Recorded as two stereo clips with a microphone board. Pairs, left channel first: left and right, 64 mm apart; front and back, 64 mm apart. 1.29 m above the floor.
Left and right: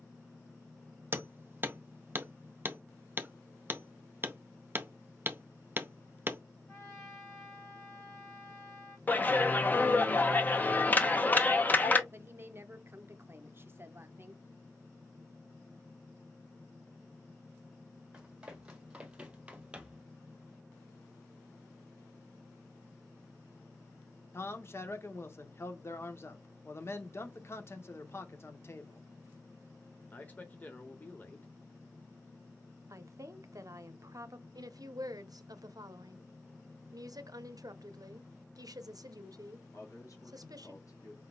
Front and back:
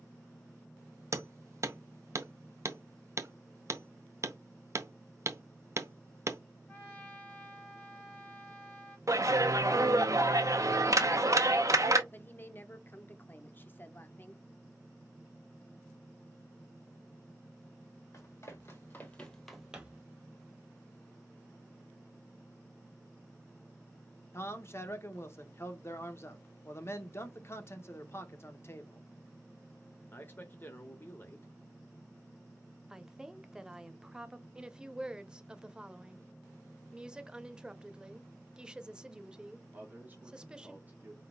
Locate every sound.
1.1 s hammering: 145° right, 0.6 m
6.7 s a trumpet: 55° left, 3.5 m
9.1 s a clap: 150° left, 0.8 m
12.1 s a woman speaking: 50° right, 0.7 m
18.1 s running footsteps: 15° right, 2.5 m; by 20.1 s 155° right, 1.5 m
24.3 s a man speaking: 45° left, 0.9 m
30.1 s a man speaking: 40° left, 0.7 m
32.9 s a woman speaking: 100° right, 0.7 m
34.5 s a woman speaking: 105° right, 0.6 m
39.7 s a man speaking: 120° left, 2 m